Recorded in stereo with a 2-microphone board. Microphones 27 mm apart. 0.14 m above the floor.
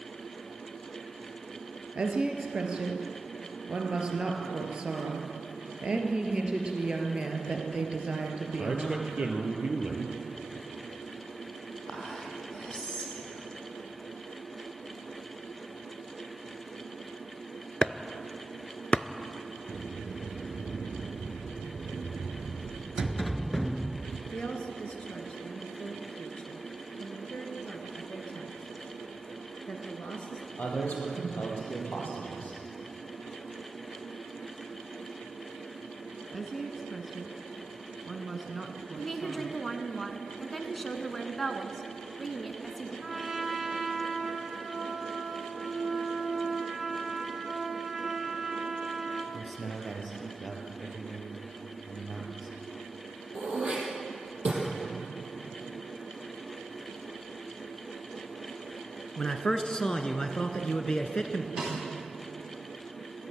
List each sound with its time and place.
1.9 s a woman speaking: 35° right (ahead or behind), 3 m
8.6 s a man speaking: 35° right (ahead or behind), 2.5 m
11.9 s whispering: 30° left (ahead or behind), 4.5 m
17.8 s chopping: 35° left (ahead or behind), 0.5 m
19.7 s a sliding door: 15° right (ahead or behind), 1.1 m
24.3 s a woman speaking: 40° left (ahead or behind), 2 m
30.6 s a man speaking: 65° left (ahead or behind), 5 m
36.3 s a woman speaking: 5° right (ahead or behind), 1.2 m
39.0 s a woman speaking: 5° left (ahead or behind), 1.4 m
43.0 s a trumpet: 15° right (ahead or behind), 1.7 m
49.3 s a man speaking: 5° right (ahead or behind), 2.5 m
53.4 s throat clearing: 40° right (ahead or behind), 4.5 m
59.2 s a man speaking: 30° left (ahead or behind), 1.4 m
61.6 s a snare drum: 10° right (ahead or behind), 8 m